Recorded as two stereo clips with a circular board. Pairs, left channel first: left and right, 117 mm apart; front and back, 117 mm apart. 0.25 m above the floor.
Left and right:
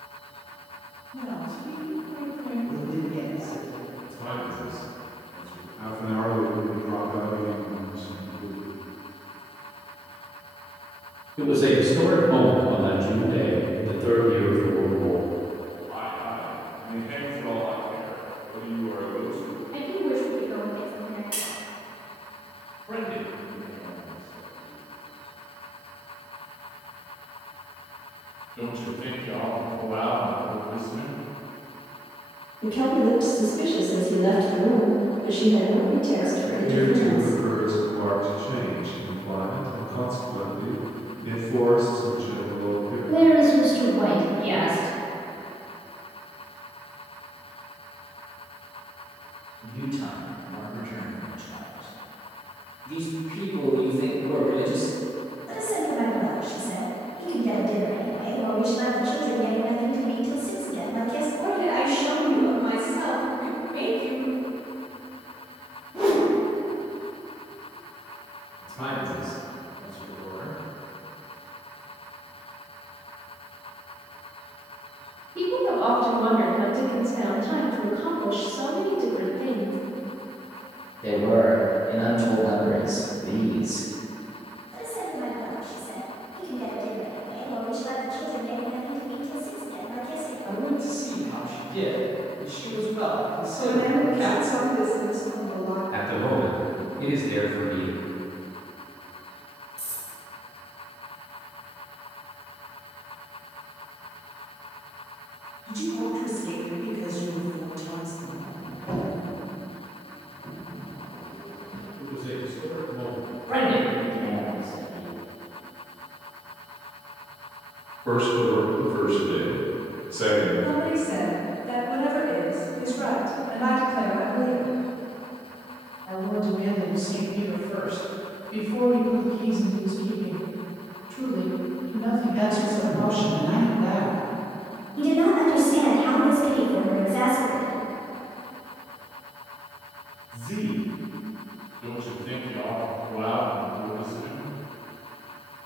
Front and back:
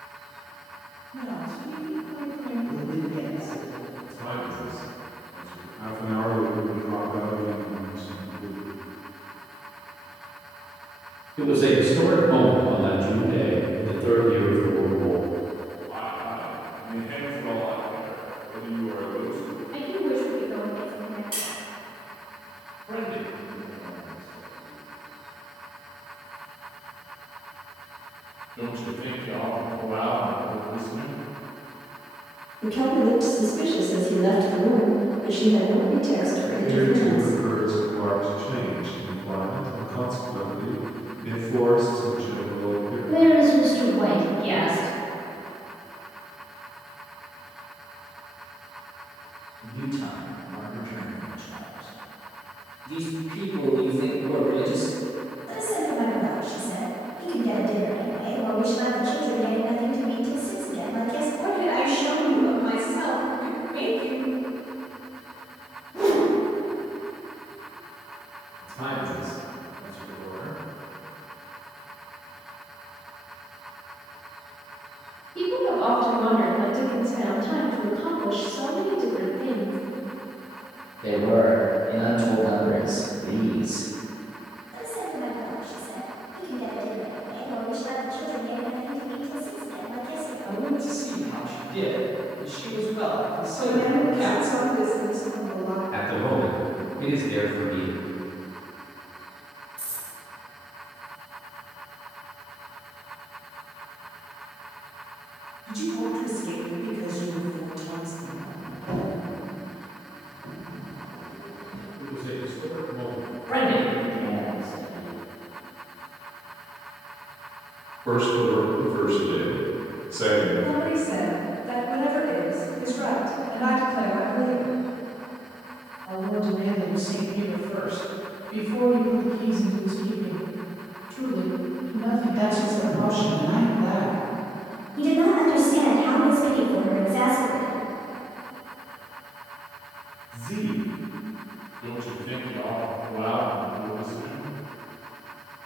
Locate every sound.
1.1 s a woman speaking: 160° left, 2.0 m; by 3.6 s 15° right, 1.4 m
2.7 s a man speaking: 10° left, 1.1 m
4.0 s a man speaking: 145° right, 1.6 m
5.8 s a man speaking: 165° left, 1.2 m
11.4 s a man speaking: 60° right, 1.1 m
15.9 s a man speaking: 20° right, 0.9 m
19.7 s a woman speaking: 65° right, 1.0 m
21.3 s tapping: 165° right, 1.8 m
22.9 s a man speaking: 175° left, 1.8 m
28.6 s a man speaking: 155° left, 0.9 m
32.6 s a woman speaking: 85° left, 1.3 m
36.6 s a man speaking: 85° right, 1.7 m
43.1 s a woman speaking: 60° right, 0.9 m
49.6 s a man speaking: 170° right, 1.6 m
52.9 s a man speaking: 150° left, 1.7 m
55.5 s a woman speaking: 20° right, 1.5 m
61.4 s a woman speaking: 65° right, 1.9 m
65.9 s a whoosh: 160° right, 1.3 m
68.6 s a man speaking: 165° left, 1.3 m
75.3 s a woman speaking: 80° right, 1.1 m
81.0 s a man speaking: 145° left, 1.9 m
84.7 s a woman speaking: straight behind, 1.7 m
90.5 s a man speaking: 85° right, 1.0 m
93.6 s a woman speaking: 60° left, 1.4 m
95.9 s a man speaking: 55° left, 1.1 m
99.8 s a dropped coin: 80° left, 1.1 m
105.7 s a woman speaking: 95° right, 1.4 m
108.2 s a sliding door: 165° right, 0.9 m
112.0 s a man speaking: 110° right, 2.0 m
113.5 s a man speaking: 35° right, 1.1 m
118.0 s a man speaking: 140° right, 1.5 m
120.6 s a woman speaking: 135° left, 1.0 m
126.0 s a woman speaking: 120° left, 1.4 m
132.3 s a woman speaking: 25° left, 1.3 m
135.0 s a woman speaking: 145° left, 1.1 m
140.3 s a man speaking: 145° right, 1.3 m
141.8 s a man speaking: 175° right, 1.3 m